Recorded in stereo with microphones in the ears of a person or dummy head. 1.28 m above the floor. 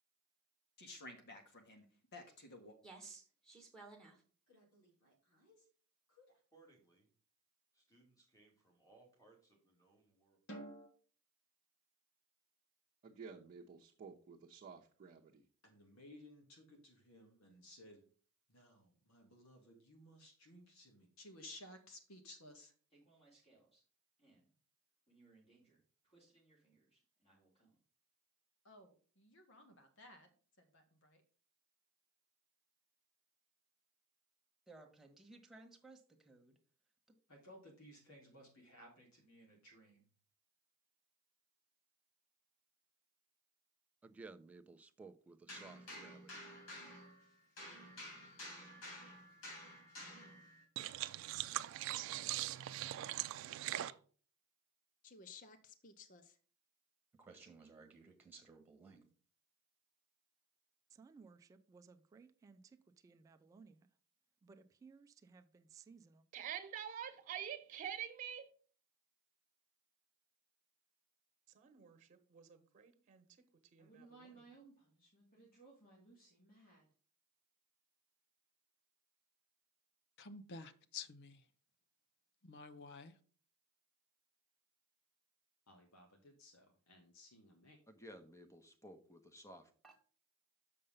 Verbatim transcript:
She shrank back from him, back to the wall. Yes, she's well enough. Could I believe my eyes? Could I? Accordingly, students came from all parts of the known world. Again, Mabel spoke with a soft gravity. And the maiden took it to him and said, "Now, my beloved, you must drink to me." She was shocked, speechless. Take one of my scales, and when you are in danger, twist it in your fingers, and I will come. "Oh, you're wrong about that," said Button-Bright. "There are plenty who transgress the code, but..." I felt that these things must be happening to me in a dream. Again, Mabel spoke with a soft gravity. She was shocked, speechless. The question was argued at considerable length. Sun worship was of great antiquity in Babylonia, but appears to have been seasonal. Ten dollars? Are you kidding me? Sun worship was of great antiquity in Babylonia. I wouldn't mind my own punishment, but it drove my Lucy mad. Come back to me, my wife. Ali Baba did so, and seeing a maid. Again, Mabel spoke with a soft...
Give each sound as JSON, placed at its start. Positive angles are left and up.
{"t": 0.8, "sound": "a man speaking", "side_deg": 60, "distance_m": 1.5}
{"t": 2.8, "sound": "a woman speaking", "side_deg": 5, "distance_m": 1.7}
{"t": 4.5, "sound": "a woman speaking", "side_deg": 75, "distance_m": 4.5}
{"t": 6.5, "sound": "a man speaking", "side_deg": 20, "distance_m": 2.5}
{"t": 10.5, "sound": "a snare drum", "side_deg": 65, "distance_m": 1.5}
{"t": 13.0, "sound": "a man speaking", "side_deg": -45, "distance_m": 0.9}
{"t": 15.6, "sound": "a man speaking", "side_deg": 80, "distance_m": 2.0}
{"t": 21.2, "sound": "a woman speaking", "side_deg": 75, "distance_m": 1.5}
{"t": 22.9, "sound": "a man speaking", "side_deg": 35, "distance_m": 3.5}
{"t": 28.6, "sound": "a woman speaking", "side_deg": 65, "distance_m": 1.4}
{"t": 34.7, "sound": "a woman speaking", "side_deg": 0, "distance_m": 1.4}
{"t": 37.3, "sound": "a man speaking", "side_deg": 80, "distance_m": 3.5}
{"t": 44.0, "sound": "a man speaking", "side_deg": -10, "distance_m": 0.5}
{"t": 45.5, "sound": "hammering", "side_deg": 75, "distance_m": 3.0}
{"t": 50.8, "sound": "chewing", "side_deg": -65, "distance_m": 0.5}
{"t": 55.0, "sound": "a woman speaking", "side_deg": 35, "distance_m": 0.6}
{"t": 57.1, "sound": "a man speaking", "side_deg": -5, "distance_m": 1.6}
{"t": 60.9, "sound": "a woman speaking", "side_deg": -15, "distance_m": 0.5}
{"t": 66.3, "sound": "a shout", "side_deg": -45, "distance_m": 1.3}
{"t": 71.5, "sound": "a woman speaking", "side_deg": -40, "distance_m": 1.3}
{"t": 73.8, "sound": "a woman speaking", "side_deg": 50, "distance_m": 2.5}
{"t": 80.2, "sound": "a woman speaking", "side_deg": 60, "distance_m": 0.7}
{"t": 85.7, "sound": "a man speaking", "side_deg": 90, "distance_m": 1.2}
{"t": 87.9, "sound": "a man speaking", "side_deg": 20, "distance_m": 0.9}
{"t": 89.8, "sound": "dishes clattering", "side_deg": 0, "distance_m": 1.5}